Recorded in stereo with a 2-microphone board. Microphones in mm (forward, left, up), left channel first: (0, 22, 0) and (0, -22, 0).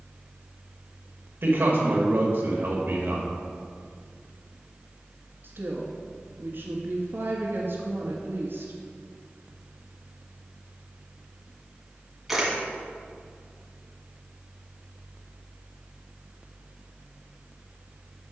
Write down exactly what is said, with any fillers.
He cuts my rugs and helped me up. Still, we should be five against one at least.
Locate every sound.
1.4 s a man speaking: 60° right (ahead or behind), 1.5 m
5.4 s a woman speaking: 55° right (ahead or behind), 1.4 m
12.3 s a camera shutter: 5° right (ahead or behind), 1.7 m